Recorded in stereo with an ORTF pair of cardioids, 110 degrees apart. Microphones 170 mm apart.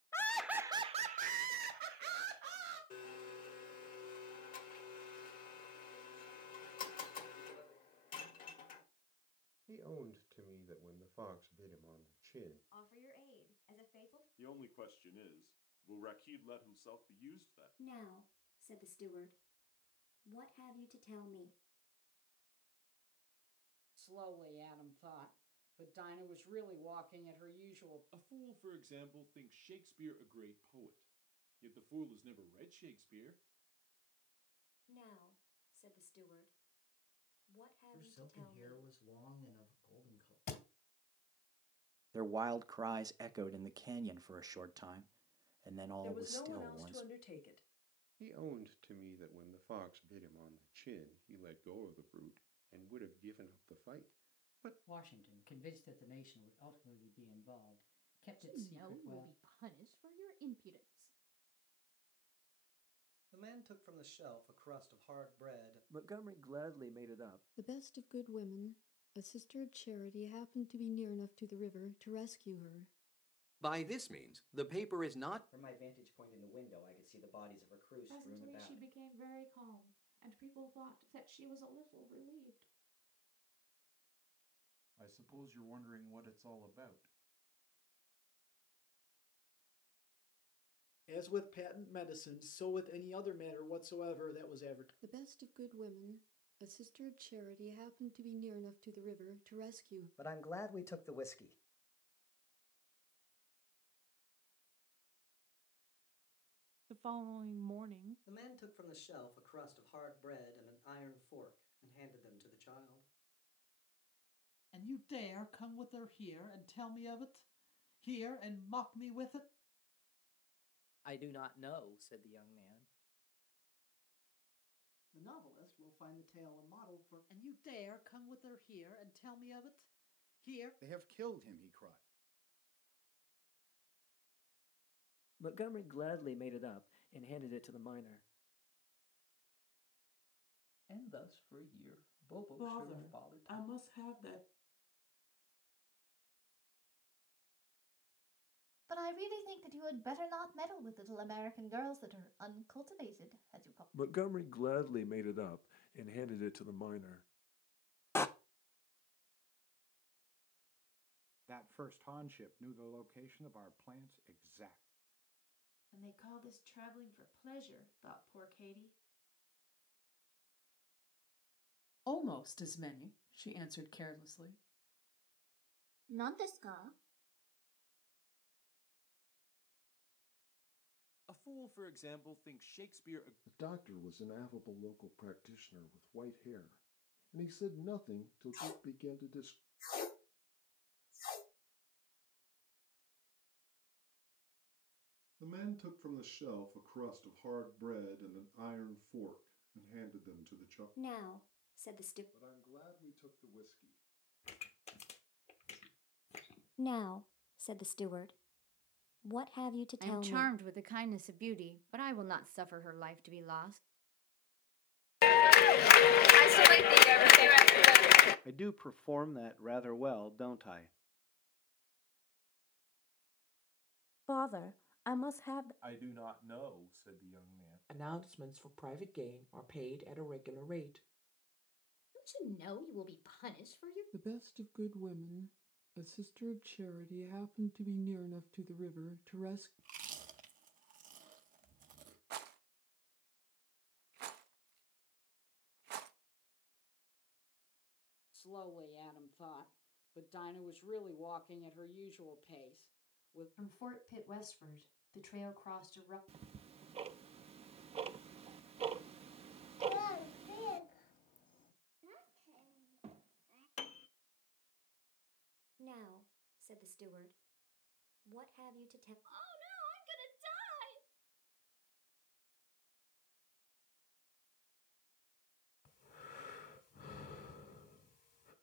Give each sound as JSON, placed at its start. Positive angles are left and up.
{"t": 0.1, "sound": "laughter", "azimuth_deg": 15, "distance_m": 0.8}
{"t": 2.9, "sound": "a blender", "azimuth_deg": 50, "distance_m": 1.4}
{"t": 9.7, "sound": "a man speaking", "azimuth_deg": -15, "distance_m": 0.9}
{"t": 12.7, "sound": "a woman speaking", "azimuth_deg": 60, "distance_m": 2.5}
{"t": 14.4, "sound": "a man speaking", "azimuth_deg": 65, "distance_m": 1.2}
{"t": 17.8, "sound": "a woman speaking", "azimuth_deg": 55, "distance_m": 2.0}
{"t": 24.0, "sound": "a woman speaking", "azimuth_deg": -65, "distance_m": 1.6}
{"t": 28.1, "sound": "a man speaking", "azimuth_deg": -45, "distance_m": 0.8}
{"t": 34.9, "sound": "a woman speaking", "azimuth_deg": 65, "distance_m": 2.0}
{"t": 37.9, "sound": "a man speaking", "azimuth_deg": 60, "distance_m": 2.5}
{"t": 40.5, "sound": "a thud", "azimuth_deg": 65, "distance_m": 2.5}
{"t": 42.1, "sound": "a man speaking", "azimuth_deg": -20, "distance_m": 0.6}
{"t": 46.0, "sound": "a woman speaking", "azimuth_deg": 60, "distance_m": 2.0}
{"t": 48.2, "sound": "a man speaking", "azimuth_deg": -60, "distance_m": 0.8}
{"t": 54.9, "sound": "a man speaking", "azimuth_deg": 50, "distance_m": 1.7}
{"t": 58.3, "sound": "a woman speaking", "azimuth_deg": -60, "distance_m": 0.6}
{"t": 63.3, "sound": "a man speaking", "azimuth_deg": -65, "distance_m": 1.6}
{"t": 65.9, "sound": "a man speaking", "azimuth_deg": -20, "distance_m": 0.6}
{"t": 67.6, "sound": "a woman speaking", "azimuth_deg": 45, "distance_m": 0.6}
{"t": 73.6, "sound": "a man speaking", "azimuth_deg": 0, "distance_m": 0.8}
{"t": 75.5, "sound": "a man speaking", "azimuth_deg": 55, "distance_m": 1.6}
{"t": 78.1, "sound": "a woman speaking", "azimuth_deg": -70, "distance_m": 2.0}
{"t": 85.0, "sound": "a man speaking", "azimuth_deg": -15, "distance_m": 1.0}
{"t": 91.1, "sound": "a man speaking", "azimuth_deg": 50, "distance_m": 1.2}
{"t": 95.0, "sound": "a woman speaking", "azimuth_deg": -50, "distance_m": 0.9}
{"t": 100.2, "sound": "a man speaking", "azimuth_deg": 15, "distance_m": 1.0}
{"t": 106.9, "sound": "a woman speaking", "azimuth_deg": -35, "distance_m": 0.5}
{"t": 108.3, "sound": "a man speaking", "azimuth_deg": 70, "distance_m": 1.9}
{"t": 114.7, "sound": "a man speaking", "azimuth_deg": 35, "distance_m": 1.3}
{"t": 121.0, "sound": "a man speaking", "azimuth_deg": 50, "distance_m": 0.6}
{"t": 125.1, "sound": "a man speaking", "azimuth_deg": 50, "distance_m": 1.8}
{"t": 127.3, "sound": "a man speaking", "azimuth_deg": 55, "distance_m": 1.1}
{"t": 130.8, "sound": "a man speaking", "azimuth_deg": -55, "distance_m": 0.7}
{"t": 135.4, "sound": "a man speaking", "azimuth_deg": 40, "distance_m": 0.6}
{"t": 140.9, "sound": "a man speaking", "azimuth_deg": 30, "distance_m": 1.2}
{"t": 142.6, "sound": "a woman speaking", "azimuth_deg": 60, "distance_m": 2.5}
{"t": 148.9, "sound": "a woman speaking", "azimuth_deg": -15, "distance_m": 1.0}
{"t": 153.9, "sound": "a man speaking", "azimuth_deg": 60, "distance_m": 0.6}
{"t": 158.2, "sound": "a door slam", "azimuth_deg": 15, "distance_m": 0.5}
{"t": 161.5, "sound": "a man speaking", "azimuth_deg": -10, "distance_m": 0.5}
{"t": 165.9, "sound": "a woman speaking", "azimuth_deg": 60, "distance_m": 2.5}
{"t": 172.1, "sound": "a woman speaking", "azimuth_deg": 20, "distance_m": 1.1}
{"t": 176.1, "sound": "a woman speaking", "azimuth_deg": -70, "distance_m": 0.7}
{"t": 181.3, "sound": "a man speaking", "azimuth_deg": 15, "distance_m": 0.6}
{"t": 183.5, "sound": "a man speaking", "azimuth_deg": 70, "distance_m": 0.8}
{"t": 188.5, "sound": "tape being pulled", "azimuth_deg": 55, "distance_m": 1.2}
{"t": 195.4, "sound": "a man speaking", "azimuth_deg": -70, "distance_m": 2.0}
{"t": 201.0, "sound": "a woman speaking", "azimuth_deg": 55, "distance_m": 1.3}
{"t": 202.3, "sound": "a man speaking", "azimuth_deg": 55, "distance_m": 1.8}
{"t": 204.4, "sound": "a pop", "azimuth_deg": 35, "distance_m": 1.0}
{"t": 206.8, "sound": "a woman speaking", "azimuth_deg": 25, "distance_m": 0.5}
{"t": 210.0, "sound": "a woman speaking", "azimuth_deg": -55, "distance_m": 0.6}
{"t": 215.2, "sound": "a clap", "azimuth_deg": 60, "distance_m": 0.5}
{"t": 218.4, "sound": "a man speaking", "azimuth_deg": 5, "distance_m": 0.6}
{"t": 224.3, "sound": "a woman speaking", "azimuth_deg": 15, "distance_m": 0.6}
{"t": 225.8, "sound": "a man speaking", "azimuth_deg": -15, "distance_m": 1.0}
{"t": 227.9, "sound": "a woman speaking", "azimuth_deg": -5, "distance_m": 0.8}
{"t": 232.2, "sound": "a woman speaking", "azimuth_deg": 60, "distance_m": 1.6}
{"t": 234.1, "sound": "a woman speaking", "azimuth_deg": -10, "distance_m": 0.5}
{"t": 239.8, "sound": "chewing", "azimuth_deg": -50, "distance_m": 0.8}
{"t": 242.3, "sound": "a rattle", "azimuth_deg": -70, "distance_m": 0.7}
{"t": 248.3, "sound": "a woman speaking", "azimuth_deg": 30, "distance_m": 1.0}
{"t": 253.6, "sound": "a woman speaking", "azimuth_deg": 60, "distance_m": 2.5}
{"t": 256.3, "sound": "ticking", "azimuth_deg": -35, "distance_m": 0.5}
{"t": 259.8, "sound": "a child speaking", "azimuth_deg": 50, "distance_m": 1.6}
{"t": 262.0, "sound": "a child speaking", "azimuth_deg": -35, "distance_m": 0.8}
{"t": 263.8, "sound": "a piano", "azimuth_deg": 40, "distance_m": 0.8}
{"t": 265.8, "sound": "a woman speaking", "azimuth_deg": -55, "distance_m": 1.2}
{"t": 269.2, "sound": "a woman speaking", "azimuth_deg": -45, "distance_m": 0.8}
{"t": 275.9, "sound": "breathing", "azimuth_deg": 60, "distance_m": 2.0}